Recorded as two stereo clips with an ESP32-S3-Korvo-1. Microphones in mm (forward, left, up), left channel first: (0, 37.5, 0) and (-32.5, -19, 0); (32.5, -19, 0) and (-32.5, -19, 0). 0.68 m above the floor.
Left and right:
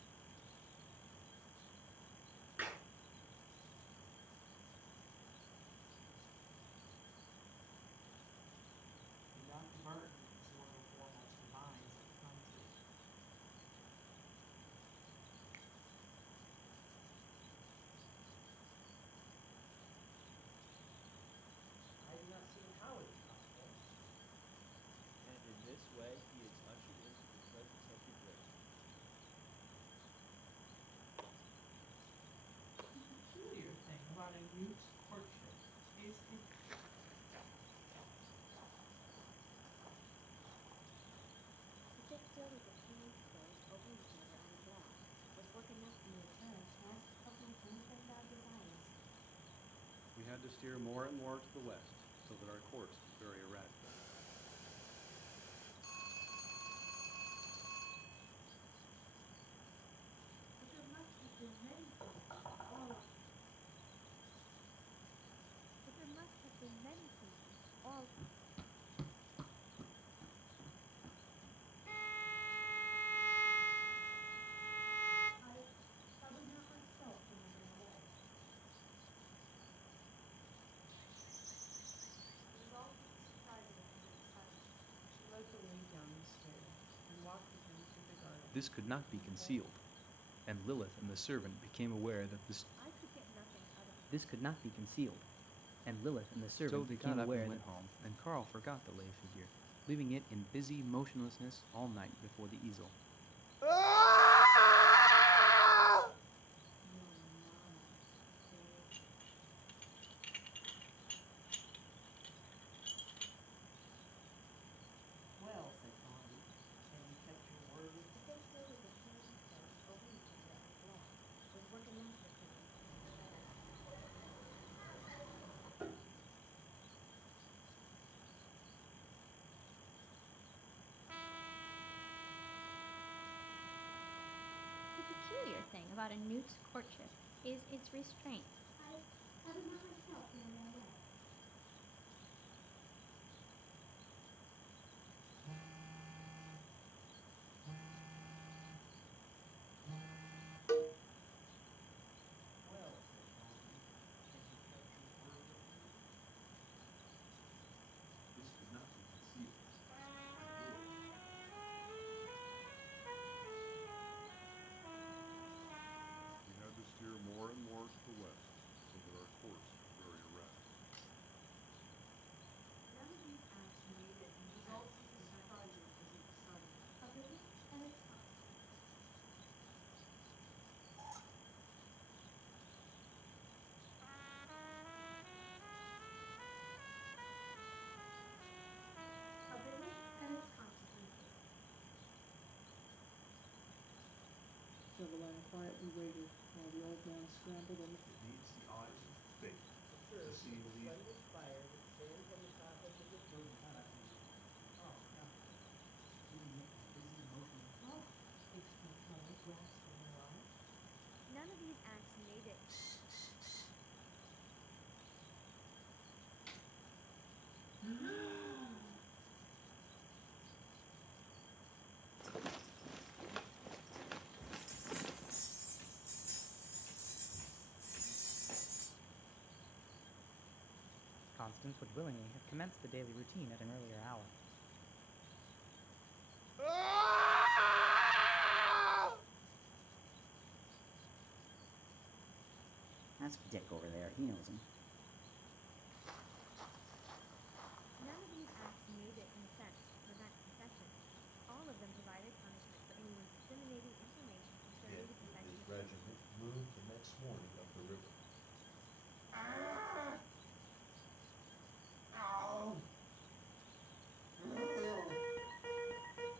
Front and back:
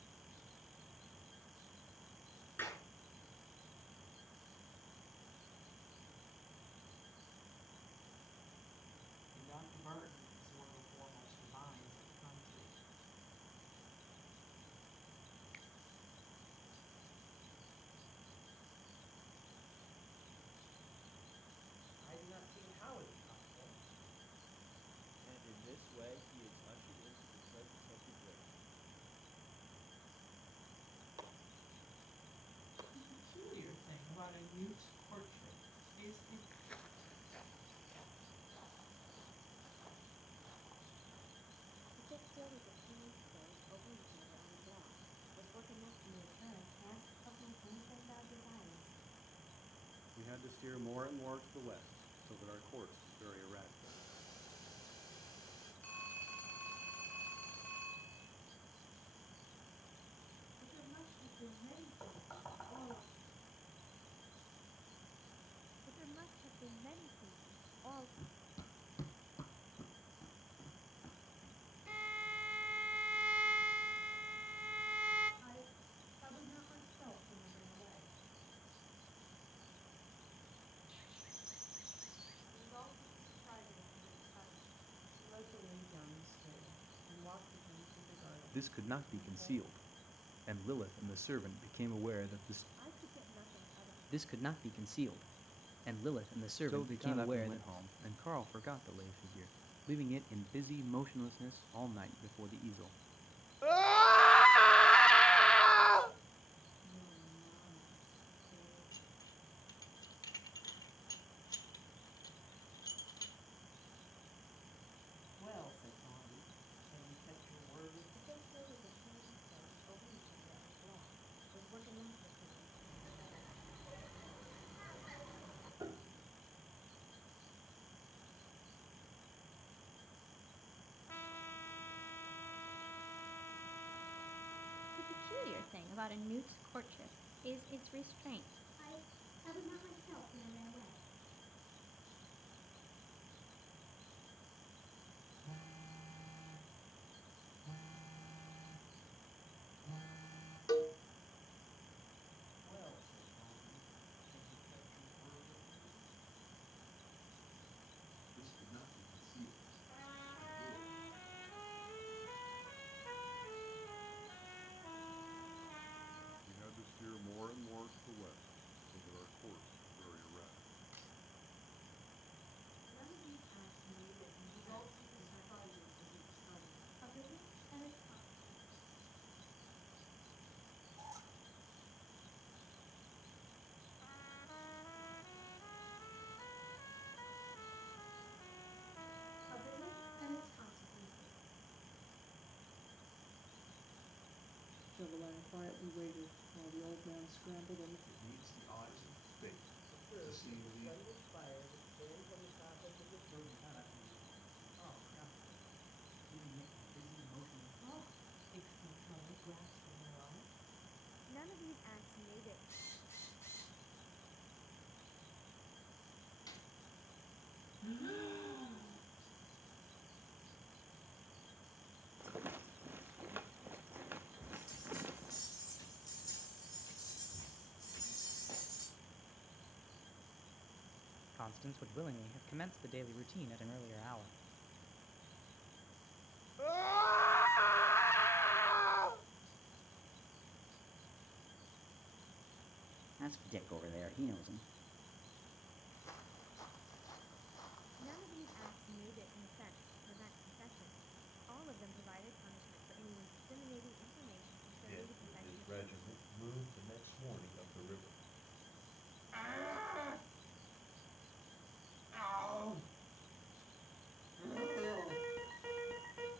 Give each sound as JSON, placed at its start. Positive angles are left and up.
{"t": 2.6, "sound": "a clap", "azimuth_deg": -60, "distance_m": 8.5}
{"t": 9.3, "sound": "a woman speaking", "azimuth_deg": -75, "distance_m": 5.0}
{"t": 15.5, "sound": "a finger snap", "azimuth_deg": -80, "distance_m": 1.3}
{"t": 22.0, "sound": "a man speaking", "azimuth_deg": 65, "distance_m": 3.0}
{"t": 25.3, "sound": "a man speaking", "azimuth_deg": -160, "distance_m": 1.0}
{"t": 31.2, "sound": "chopping", "azimuth_deg": -170, "distance_m": 3.0}
{"t": 32.9, "sound": "a woman speaking", "azimuth_deg": 10, "distance_m": 6.5}
{"t": 36.5, "sound": "footsteps", "azimuth_deg": -35, "distance_m": 0.6}
{"t": 42.0, "sound": "a woman speaking", "azimuth_deg": 175, "distance_m": 1.4}
{"t": 46.0, "sound": "a woman speaking", "azimuth_deg": 50, "distance_m": 5.5}
{"t": 50.2, "sound": "a man speaking", "azimuth_deg": 175, "distance_m": 1.3}
{"t": 53.8, "sound": "boiling", "azimuth_deg": 0, "distance_m": 7.5}
{"t": 55.8, "sound": "a phone ringing", "azimuth_deg": 65, "distance_m": 3.5}
{"t": 60.6, "sound": "a woman speaking", "azimuth_deg": 0, "distance_m": 7.5}
{"t": 62.0, "sound": "knocking", "azimuth_deg": 65, "distance_m": 3.0}
{"t": 65.9, "sound": "a woman speaking", "azimuth_deg": -125, "distance_m": 0.7}
{"t": 68.2, "sound": "running footsteps", "azimuth_deg": 10, "distance_m": 1.3}
{"t": 71.9, "sound": "a violin", "azimuth_deg": 110, "distance_m": 2.0}
{"t": 75.4, "sound": "a woman speaking", "azimuth_deg": 75, "distance_m": 4.5}
{"t": 80.9, "sound": "a bird", "azimuth_deg": -105, "distance_m": 1.3}
{"t": 82.5, "sound": "a woman speaking", "azimuth_deg": -70, "distance_m": 5.5}
{"t": 85.1, "sound": "a woman speaking", "azimuth_deg": 135, "distance_m": 2.5}
{"t": 88.5, "sound": "a man speaking", "azimuth_deg": 160, "distance_m": 0.7}
{"t": 92.8, "sound": "a woman speaking", "azimuth_deg": 180, "distance_m": 1.5}
{"t": 94.1, "sound": "a man speaking", "azimuth_deg": -100, "distance_m": 0.6}
{"t": 96.7, "sound": "a man speaking", "azimuth_deg": 140, "distance_m": 0.6}
{"t": 103.6, "sound": "a scream", "azimuth_deg": 75, "distance_m": 1.0}
{"t": 106.8, "sound": "a woman speaking", "azimuth_deg": -5, "distance_m": 6.5}
{"t": 108.9, "sound": "dishes clattering", "azimuth_deg": -10, "distance_m": 1.2}
{"t": 115.4, "sound": "a woman speaking", "azimuth_deg": -60, "distance_m": 4.0}
{"t": 118.1, "sound": "a woman speaking", "azimuth_deg": 120, "distance_m": 3.5}
{"t": 122.7, "sound": "laughter", "azimuth_deg": 85, "distance_m": 6.5}
{"t": 125.8, "sound": "a piano", "azimuth_deg": 180, "distance_m": 1.4}
{"t": 131.1, "sound": "a trumpet", "azimuth_deg": -55, "distance_m": 0.6}
{"t": 135.0, "sound": "a woman speaking", "azimuth_deg": 125, "distance_m": 1.1}
{"t": 138.8, "sound": "a woman speaking", "azimuth_deg": 75, "distance_m": 6.0}
{"t": 145.4, "sound": "a phone buzzing", "azimuth_deg": -45, "distance_m": 5.0}
{"t": 150.7, "sound": "a cowbell", "azimuth_deg": 20, "distance_m": 0.9}
{"t": 152.6, "sound": "a woman speaking", "azimuth_deg": -55, "distance_m": 5.0}
{"t": 158.3, "sound": "a man speaking", "azimuth_deg": -10, "distance_m": 8.5}
{"t": 159.9, "sound": "a trumpet", "azimuth_deg": -60, "distance_m": 6.0}
{"t": 166.5, "sound": "a man speaking", "azimuth_deg": -5, "distance_m": 1.1}
{"t": 170.9, "sound": "a camera shutter", "azimuth_deg": 120, "distance_m": 3.5}
{"t": 172.9, "sound": "a woman speaking", "azimuth_deg": -15, "distance_m": 7.0}
{"t": 174.5, "sound": "a woman speaking", "azimuth_deg": -35, "distance_m": 7.5}
{"t": 177.0, "sound": "a woman speaking", "azimuth_deg": 50, "distance_m": 5.5}
{"t": 181.0, "sound": "a squeak", "azimuth_deg": -155, "distance_m": 1.1}
{"t": 184.0, "sound": "a trumpet", "azimuth_deg": -30, "distance_m": 0.7}
{"t": 189.5, "sound": "a woman speaking", "azimuth_deg": 0, "distance_m": 9.0}
{"t": 194.9, "sound": "a woman speaking", "azimuth_deg": 85, "distance_m": 1.5}
{"t": 198.1, "sound": "a man speaking", "azimuth_deg": 15, "distance_m": 7.5}
{"t": 199.9, "sound": "a woman speaking", "azimuth_deg": -45, "distance_m": 2.5}
{"t": 203.3, "sound": "a man speaking", "azimuth_deg": 90, "distance_m": 5.0}
{"t": 207.8, "sound": "a woman speaking", "azimuth_deg": 90, "distance_m": 4.5}
{"t": 211.3, "sound": "a woman speaking", "azimuth_deg": -20, "distance_m": 0.6}
{"t": 212.7, "sound": "a drill", "azimuth_deg": 45, "distance_m": 4.5}
{"t": 216.5, "sound": "a gunshot", "azimuth_deg": -15, "distance_m": 2.5}
{"t": 217.8, "sound": "a gasp", "azimuth_deg": 5, "distance_m": 9.5}
{"t": 222.2, "sound": "a rattle", "azimuth_deg": 155, "distance_m": 0.7}
{"t": 224.4, "sound": "a bell", "azimuth_deg": 10, "distance_m": 6.0}
{"t": 231.3, "sound": "a man speaking", "azimuth_deg": 60, "distance_m": 0.5}
{"t": 236.6, "sound": "a scream", "azimuth_deg": -40, "distance_m": 0.9}
{"t": 243.2, "sound": "a man speaking", "azimuth_deg": -125, "distance_m": 0.9}
{"t": 245.9, "sound": "footsteps", "azimuth_deg": -45, "distance_m": 2.0}
{"t": 248.0, "sound": "a woman speaking", "azimuth_deg": -160, "distance_m": 0.7}
{"t": 254.9, "sound": "a man speaking", "azimuth_deg": 55, "distance_m": 3.5}
{"t": 259.3, "sound": "a shout", "azimuth_deg": -105, "distance_m": 2.5}
{"t": 264.6, "sound": "an alarm", "azimuth_deg": 110, "distance_m": 4.0}